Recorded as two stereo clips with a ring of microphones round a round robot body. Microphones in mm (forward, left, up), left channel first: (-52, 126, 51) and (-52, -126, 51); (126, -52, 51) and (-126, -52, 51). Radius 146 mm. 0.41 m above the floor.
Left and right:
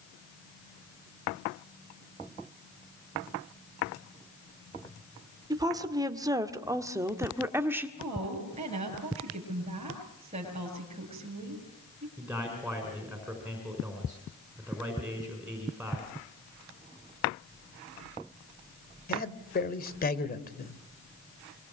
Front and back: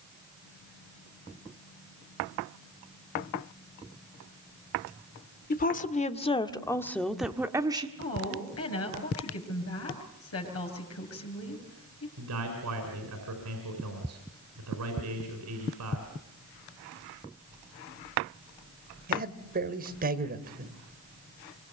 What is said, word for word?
You possibly observed also that wherever she Oh, Anna, won't you give them back? Said Elsie coaxingly. He died quietly after a painful illness at the ripe age of eighty-five. Ted fairly staggered up to him.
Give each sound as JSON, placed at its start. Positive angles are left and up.
{"t": 5.5, "sound": "a woman speaking", "azimuth_deg": -25, "distance_m": 1.7}
{"t": 8.0, "sound": "a woman speaking", "azimuth_deg": -20, "distance_m": 6.5}
{"t": 12.2, "sound": "a man speaking", "azimuth_deg": -175, "distance_m": 5.0}
{"t": 19.1, "sound": "a man speaking", "azimuth_deg": 135, "distance_m": 2.0}